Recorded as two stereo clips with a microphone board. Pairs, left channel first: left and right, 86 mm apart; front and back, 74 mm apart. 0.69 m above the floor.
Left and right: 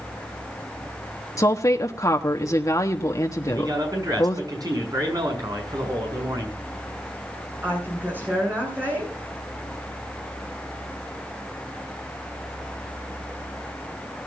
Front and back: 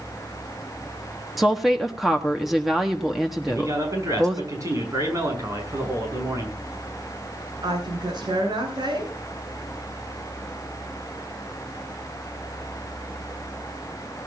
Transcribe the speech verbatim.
Sulfate of copper is a valuable antidote. He got up and dressed, both but continued very melancholy for the whole of the morning. I think that's fair enough, eh?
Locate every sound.
1.4 s a woman speaking: 95° left, 1.3 m
3.5 s a man speaking: 135° right, 6.5 m
7.6 s a woman speaking: 160° right, 10 m